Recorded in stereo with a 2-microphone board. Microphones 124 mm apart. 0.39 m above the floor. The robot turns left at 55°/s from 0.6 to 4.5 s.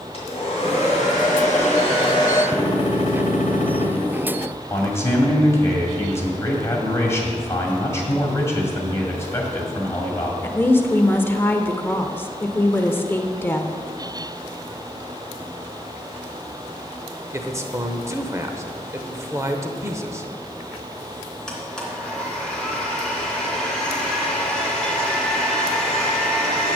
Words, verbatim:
On examining the cave, he was in great admiration to find much more riches than he had expected from Ali Baba. At least we must hide the cross, if we would escape death. If it's spun too fast, it will fly to pieces.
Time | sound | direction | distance
0.1 | a hair dryer | 125° left | 3 m
2.5 | a gunshot | 140° left | 2.5 m
4.7 | a man speaking | 20° left (ahead or behind) | 2 m
10.4 | a woman speaking | 15° left (ahead or behind) | 0.8 m
17.3 | a man speaking | 25° right (ahead or behind) | 0.9 m
21.5 | a blender | 5° left (ahead or behind) | 2.5 m